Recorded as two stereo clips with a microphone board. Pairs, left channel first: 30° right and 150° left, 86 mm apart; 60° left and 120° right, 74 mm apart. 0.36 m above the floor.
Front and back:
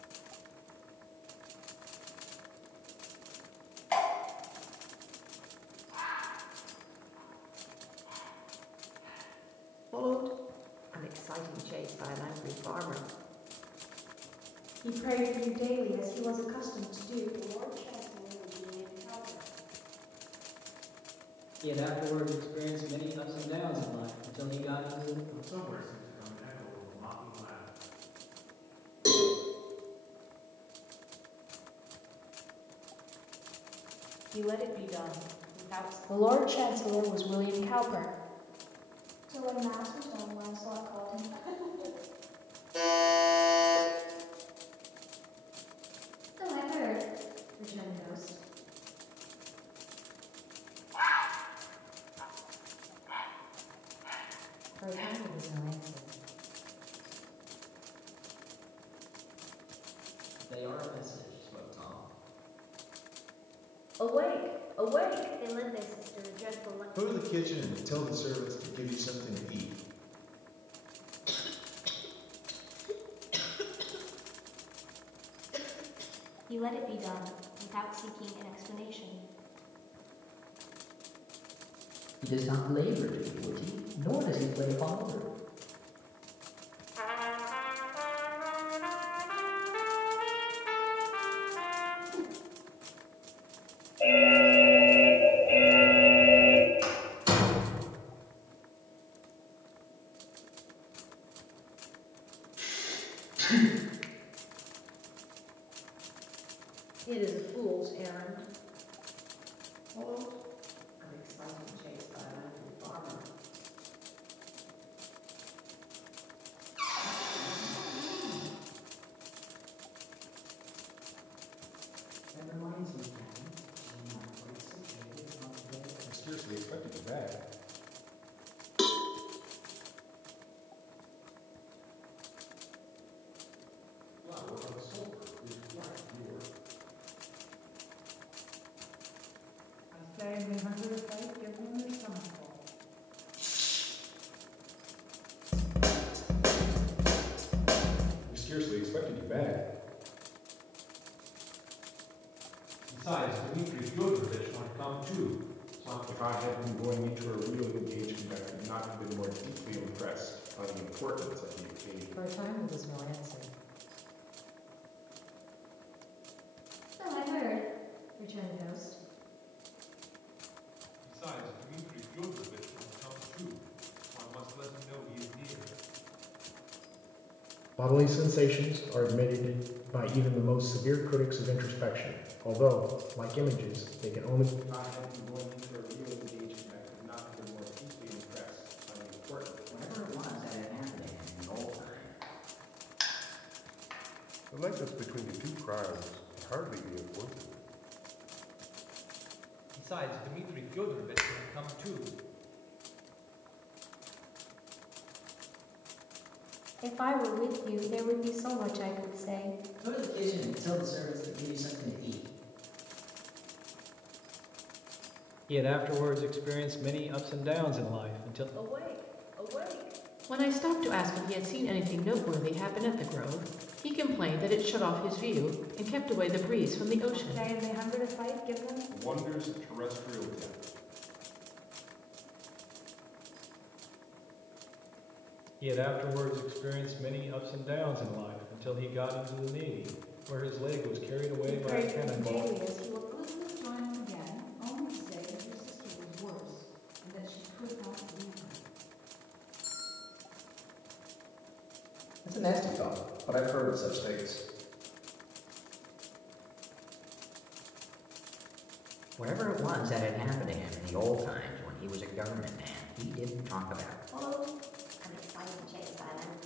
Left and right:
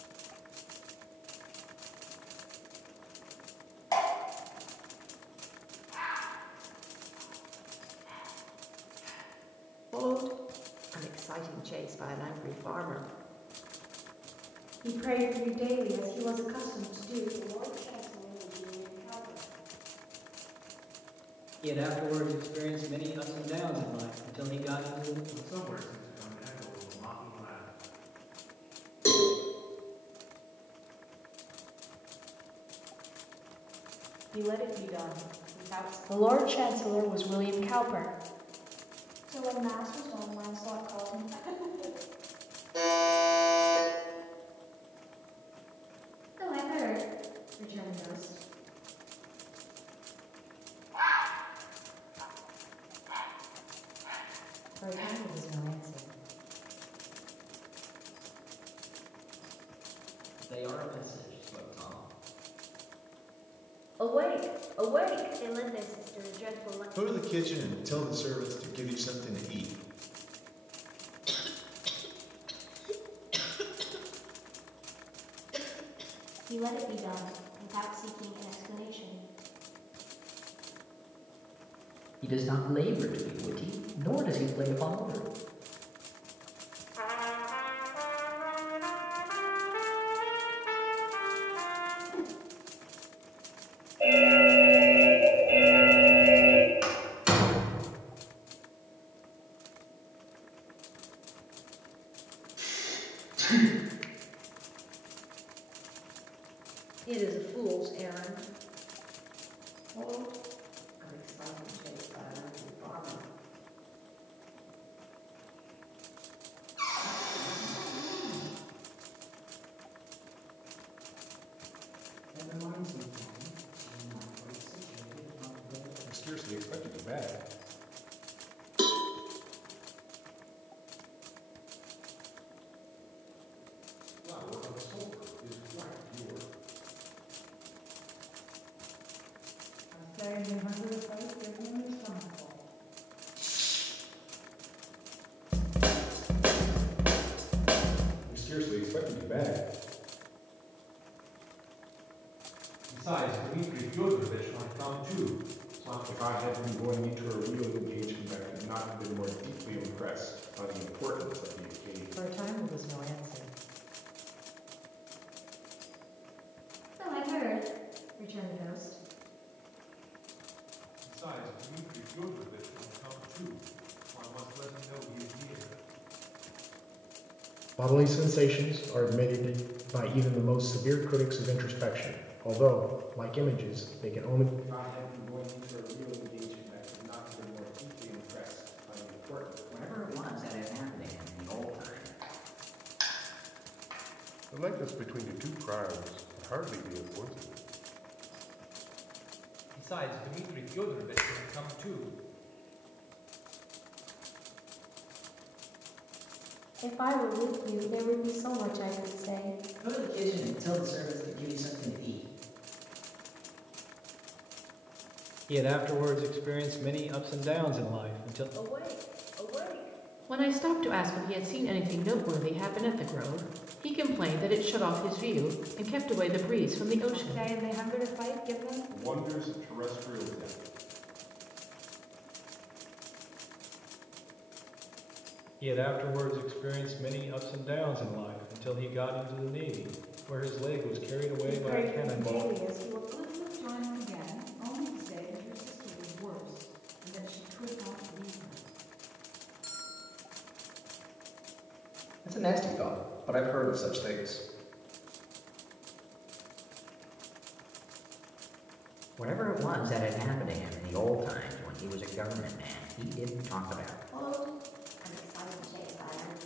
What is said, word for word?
Followed an exciting chase by an angry farmer. He prayed for you daily as he was accustomed to do. The Lord chancellor would be encountered. He had afterwards experienced many ups and downs in life until he got into it. But somewhere seemed to come an echo of a mocking laugh. He let it be done. Without... The Lord Chancellor was William Cowper. So when Mass was done, Lancelot called him. So I've heard, returned the ghost. For a time there was no answer. They are a message, spoke Tom. Awake! Awake! They led their sister a dreadful life. Go to the kitchen and tell the servants to give you something to eat. He let it be done, without seeking an explanation. He does not labor to be witty, nor does he play upon order. It is a fool's errand. Oh, an exciting chase by an angry farmer. That reminds me, Danny, my great security is not dead. I scarcely expected you back. Flower of sulfur is quite pure. Carrying him under the place, give him his stomachful. We scarcely expected you back. Besides, Dmitri Fyodorovich might come too. So if I had been going into a real engagement, I could not have been more deeply impressed by the importance of the occasion. For a time there was no answer. So I heard, returned the ghost. Besides, Dmitri Fyodorovich will come too. One must let him know he is near. Bodily sensations are admitted by even the most severe critics of introspection, although, like images, they can only... If I had been going into a real engagement, I could not have been more deeply impressed by the importance. Whatever it was that had happened to him in the old time. The likeness between the two crimes can hardly be a coincidence. Besides, Dmitri Fyodorovich will come too. If I were with you, there would be so much I could say. Go to the kitchen and tell the servants to give you something to eat. He had afterwards experienced many ups and downs in life until... Awake! Awake! When I stopped to ask if he had seen anything noteworthy happen at the Grove, he complained that it shut off his view and kept away the breeze from the ocean. Okay, and they hunger to fight, give them the wonders of terrestrial death. He had afterwards experienced many ups and downs in life until he got into the Navy, where his leg was carried away by a cannonball. Elizabeth joined him again, only to say that her sister was worse and that she could not leave her. It's a nasty thought, but I've heard of such things. Whatever it was that had happened to him in the old times when he was a government man, he didn't talk about. Oh.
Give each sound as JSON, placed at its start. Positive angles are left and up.
{"t": 3.9, "sound": "dripping", "azimuth_deg": 45, "distance_m": 2.5}
{"t": 5.9, "sound": "a bird", "azimuth_deg": 155, "distance_m": 4.0}
{"t": 9.9, "sound": "a woman speaking", "azimuth_deg": 170, "distance_m": 0.9}
{"t": 14.8, "sound": "a woman speaking", "azimuth_deg": -60, "distance_m": 4.5}
{"t": 17.4, "sound": "a woman speaking", "azimuth_deg": 70, "distance_m": 5.0}
{"t": 21.6, "sound": "a man speaking", "azimuth_deg": -50, "distance_m": 3.5}
{"t": 25.3, "sound": "a man speaking", "azimuth_deg": 115, "distance_m": 4.0}
{"t": 29.1, "sound": "a cowbell", "azimuth_deg": 115, "distance_m": 3.5}
{"t": 34.3, "sound": "a woman speaking", "azimuth_deg": -100, "distance_m": 1.8}
{"t": 36.1, "sound": "a woman speaking", "azimuth_deg": -10, "distance_m": 1.3}
{"t": 39.3, "sound": "a woman speaking", "azimuth_deg": 160, "distance_m": 3.5}
{"t": 41.3, "sound": "laughter", "azimuth_deg": 180, "distance_m": 2.5}
{"t": 42.7, "sound": "a buzzer", "azimuth_deg": -130, "distance_m": 5.0}
{"t": 46.4, "sound": "a woman speaking", "azimuth_deg": -170, "distance_m": 4.5}
{"t": 50.9, "sound": "a bird", "azimuth_deg": -85, "distance_m": 0.6}
{"t": 54.8, "sound": "a woman speaking", "azimuth_deg": 95, "distance_m": 1.9}
{"t": 60.4, "sound": "a man speaking", "azimuth_deg": 125, "distance_m": 3.0}
{"t": 64.0, "sound": "a woman speaking", "azimuth_deg": -70, "distance_m": 1.2}
{"t": 65.4, "sound": "a woman speaking", "azimuth_deg": 170, "distance_m": 0.9}
{"t": 67.0, "sound": "a man speaking", "azimuth_deg": -30, "distance_m": 1.5}
{"t": 71.3, "sound": "a cough", "azimuth_deg": -15, "distance_m": 1.5}
{"t": 76.5, "sound": "a woman speaking", "azimuth_deg": -115, "distance_m": 2.5}
{"t": 82.2, "sound": "a man speaking", "azimuth_deg": -15, "distance_m": 1.9}
{"t": 87.0, "sound": "a trumpet", "azimuth_deg": 45, "distance_m": 1.2}
{"t": 92.1, "sound": "a whoosh", "azimuth_deg": 120, "distance_m": 0.6}
{"t": 94.0, "sound": "an alarm", "azimuth_deg": -80, "distance_m": 1.3}
{"t": 96.8, "sound": "a door slam", "azimuth_deg": 165, "distance_m": 3.5}
{"t": 102.6, "sound": "breathing", "azimuth_deg": -145, "distance_m": 4.0}
{"t": 104.0, "sound": "a finger snap", "azimuth_deg": 90, "distance_m": 0.6}
{"t": 107.1, "sound": "a woman speaking", "azimuth_deg": -40, "distance_m": 1.4}
{"t": 109.9, "sound": "a woman speaking", "azimuth_deg": -160, "distance_m": 4.0}
{"t": 116.8, "sound": "a cupboard door", "azimuth_deg": 75, "distance_m": 3.0}
{"t": 122.3, "sound": "a man speaking", "azimuth_deg": -95, "distance_m": 5.0}
{"t": 126.0, "sound": "a man speaking", "azimuth_deg": -35, "distance_m": 1.7}
{"t": 128.8, "sound": "a cowbell", "azimuth_deg": -120, "distance_m": 0.8}
{"t": 134.2, "sound": "a man speaking", "azimuth_deg": 170, "distance_m": 5.0}
{"t": 139.9, "sound": "a woman speaking", "azimuth_deg": 70, "distance_m": 4.0}
{"t": 143.4, "sound": "a dropped coin", "azimuth_deg": -95, "distance_m": 3.0}
{"t": 145.5, "sound": "a snare drum", "azimuth_deg": -175, "distance_m": 1.0}
{"t": 148.3, "sound": "a man speaking", "azimuth_deg": 85, "distance_m": 1.5}
{"t": 152.9, "sound": "a man speaking", "azimuth_deg": -100, "distance_m": 3.0}
{"t": 156.1, "sound": "a man speaking", "azimuth_deg": -160, "distance_m": 2.5}
{"t": 162.2, "sound": "a woman speaking", "azimuth_deg": -5, "distance_m": 1.5}
{"t": 167.0, "sound": "a woman speaking", "azimuth_deg": 180, "distance_m": 3.0}
{"t": 171.1, "sound": "a man speaking", "azimuth_deg": -130, "distance_m": 4.0}
{"t": 177.8, "sound": "a man speaking", "azimuth_deg": -10, "distance_m": 0.9}
{"t": 184.6, "sound": "a man speaking", "azimuth_deg": -140, "distance_m": 4.0}
{"t": 189.7, "sound": "a man speaking", "azimuth_deg": -35, "distance_m": 3.0}
{"t": 192.2, "sound": "a crack", "azimuth_deg": -120, "distance_m": 2.0}
{"t": 194.5, "sound": "a man speaking", "azimuth_deg": -60, "distance_m": 1.0}
{"t": 199.8, "sound": "a man speaking", "azimuth_deg": 100, "distance_m": 1.5}
{"t": 201.2, "sound": "a finger snap", "azimuth_deg": 75, "distance_m": 0.7}
{"t": 206.8, "sound": "a woman speaking", "azimuth_deg": 50, "distance_m": 1.5}
{"t": 209.8, "sound": "a man speaking", "azimuth_deg": -165, "distance_m": 5.0}
{"t": 215.5, "sound": "a man speaking", "azimuth_deg": -150, "distance_m": 0.8}
{"t": 218.6, "sound": "a woman speaking", "azimuth_deg": 90, "distance_m": 1.2}
{"t": 220.3, "sound": "a woman speaking", "azimuth_deg": -85, "distance_m": 1.1}
{"t": 227.1, "sound": "a woman speaking", "azimuth_deg": -30, "distance_m": 1.3}
{"t": 228.9, "sound": "a man speaking", "azimuth_deg": -115, "distance_m": 2.5}
{"t": 235.6, "sound": "a man speaking", "azimuth_deg": 115, "distance_m": 1.3}
{"t": 241.5, "sound": "a woman speaking", "azimuth_deg": -130, "distance_m": 1.1}
{"t": 243.1, "sound": "a woman speaking", "azimuth_deg": -70, "distance_m": 3.5}
{"t": 249.6, "sound": "a bell", "azimuth_deg": 140, "distance_m": 4.0}
{"t": 252.2, "sound": "a man speaking", "azimuth_deg": -25, "distance_m": 2.5}
{"t": 259.2, "sound": "a man speaking", "azimuth_deg": 90, "distance_m": 1.2}
{"t": 264.1, "sound": "a woman speaking", "azimuth_deg": 75, "distance_m": 3.5}